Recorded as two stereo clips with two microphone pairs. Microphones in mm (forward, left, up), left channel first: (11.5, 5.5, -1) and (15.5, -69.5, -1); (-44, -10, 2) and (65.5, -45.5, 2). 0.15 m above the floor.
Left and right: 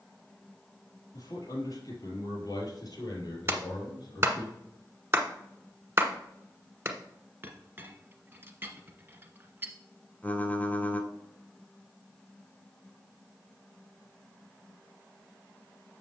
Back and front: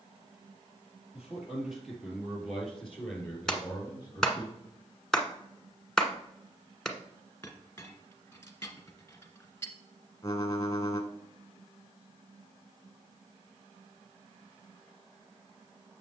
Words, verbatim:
The foot under Skippon were obliged to surrender as arms or troops.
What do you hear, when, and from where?
1.1 s a man speaking: 60° left, 4 m; by 4.5 s 100° left, 3.5 m
3.5 s a clap: 115° right, 1.3 m
7.4 s a clink: 135° right, 1.4 m
10.2 s typing on a keyboard: 135° left, 1.2 m